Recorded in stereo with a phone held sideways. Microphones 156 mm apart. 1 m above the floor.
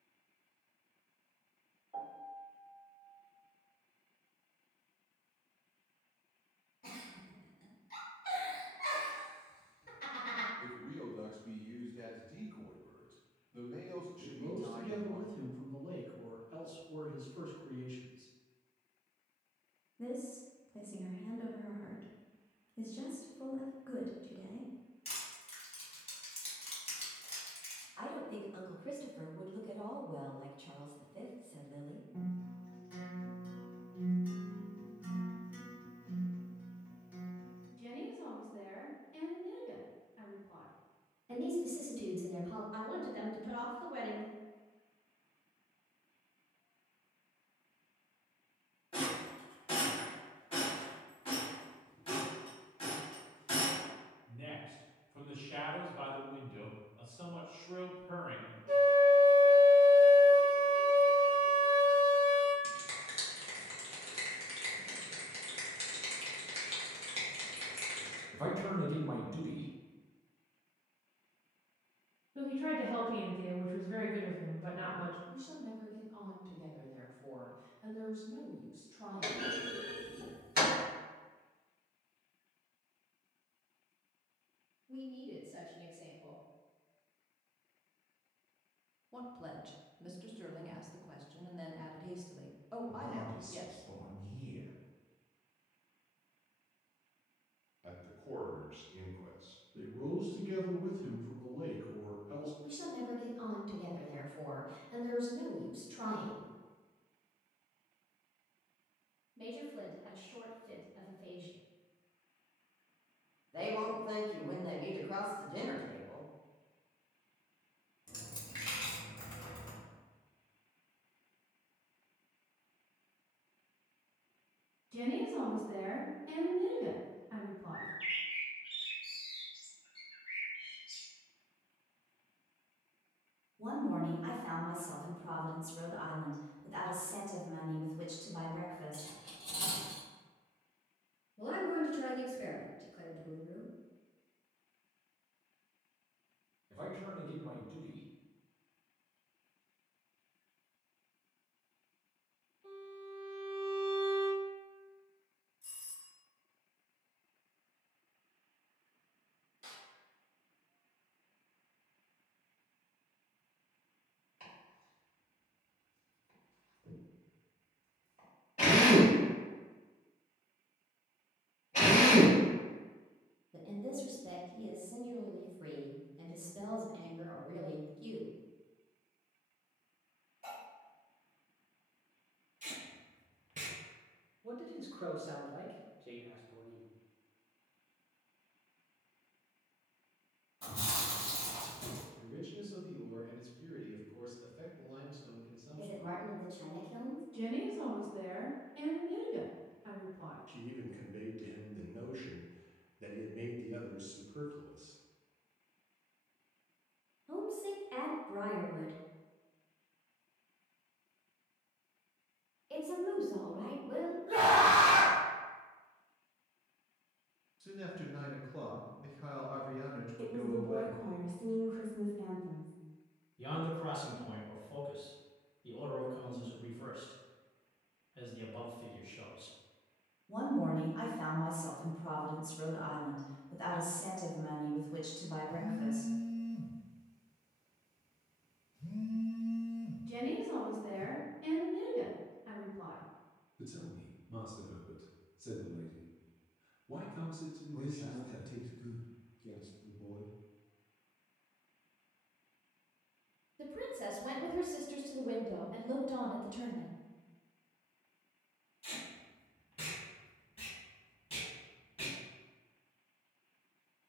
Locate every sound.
1.9 s a piano: 35° right (ahead or behind), 0.9 m
6.8 s a giggle: 70° left (ahead or behind), 1.0 m
10.6 s a man speaking: 60° right (ahead or behind), 1.2 m
14.2 s a man speaking: 55° right (ahead or behind), 1.5 m
20.0 s a woman speaking: 15° left (ahead or behind), 0.6 m
25.1 s crushing: 40° left (ahead or behind), 1.0 m
28.0 s a woman speaking: 30° right (ahead or behind), 1.3 m
32.1 s a guitar: 10° right (ahead or behind), 0.7 m
37.8 s a woman speaking: 50° left (ahead or behind), 1.2 m
41.3 s a woman speaking: 40° right (ahead or behind), 1.3 m
42.7 s a woman speaking: 80° right, 1.4 m
48.9 s a rattle: 35° left (ahead or behind), 1.0 m
54.3 s a man speaking: 70° right (ahead or behind), 2.0 m
58.7 s a flute: 60° right (ahead or behind), 0.7 m
62.6 s a finger snap: 40° right (ahead or behind), 0.8 m
68.3 s a man speaking: 20° right (ahead or behind), 0.6 m
72.3 s a woman speaking: 55° right (ahead or behind), 1.0 m
75.3 s a woman speaking: 20° right (ahead or behind), 1.0 m
79.2 s a clunk: 85° right, 1.3 m
84.9 s a woman speaking: 40° right (ahead or behind), 1.4 m
89.1 s a woman speaking: 5° right (ahead or behind), 0.7 m
92.9 s a man speaking: 30° right (ahead or behind), 1.1 m
97.8 s a man speaking: 45° right (ahead or behind), 0.7 m
99.7 s a man speaking: 45° right (ahead or behind), 1.2 m
102.6 s a woman speaking: 35° right (ahead or behind), 1.1 m
109.4 s a woman speaking: 35° right (ahead or behind), 0.8 m
113.5 s a woman speaking: 30° right (ahead or behind), 1.0 m
118.1 s a dropped coin: 25° left (ahead or behind), 0.7 m
124.9 s a woman speaking: 25° right (ahead or behind), 1.3 m
127.7 s a bird: 35° left (ahead or behind), 0.7 m
133.6 s a woman speaking: 50° right (ahead or behind), 1.4 m
138.9 s cutlery clinking: 50° right (ahead or behind), 1.9 m
141.4 s a woman speaking: 45° left (ahead or behind), 1.0 m
146.7 s a man speaking: 40° right (ahead or behind), 1.0 m
152.6 s a violin: 40° right (ahead or behind), 0.6 m
155.6 s a doorbell: 40° right (ahead or behind), 1.7 m
159.6 s a snare drum: 60° right (ahead or behind), 1.6 m
164.4 s chopping: 70° right (ahead or behind), 1.8 m
168.6 s a drill: 50° left (ahead or behind), 1.0 m
173.5 s a woman speaking: 35° right (ahead or behind), 0.7 m
180.4 s cutlery clinking: 80° right, 1.8 m
182.6 s tape being pulled: 55° right (ahead or behind), 0.5 m
184.4 s a man speaking: 45° right (ahead or behind), 0.8 m
190.6 s chewing: 40° right (ahead or behind), 1.6 m
192.1 s a man speaking: 80° right, 1.5 m
195.8 s a woman speaking: 35° right (ahead or behind), 1.6 m
197.3 s a woman speaking: 35° right (ahead or behind), 1.2 m
200.5 s a man speaking: 50° right (ahead or behind), 0.6 m
207.3 s a woman speaking: 10° right (ahead or behind), 0.7 m
212.7 s a woman speaking: 5° right (ahead or behind), 1.0 m
214.3 s a scream: 50° right (ahead or behind), 2.0 m
217.6 s a man speaking: centre (ahead or behind), 0.6 m
220.2 s a woman speaking: 55° right (ahead or behind), 1.6 m
223.4 s a man speaking: 35° left (ahead or behind), 1.0 m
230.3 s a woman speaking: 25° left (ahead or behind), 0.8 m
235.5 s a phone buzzing: 25° left (ahead or behind), 0.5 m
240.1 s a woman speaking: 45° right (ahead or behind), 1.2 m
243.6 s a man speaking: 60° right (ahead or behind), 2.0 m
247.7 s a man speaking: 30° left (ahead or behind), 0.5 m
253.6 s a woman speaking: 60° right (ahead or behind), 0.7 m
258.8 s tape being pulled: 40° left (ahead or behind), 1.0 m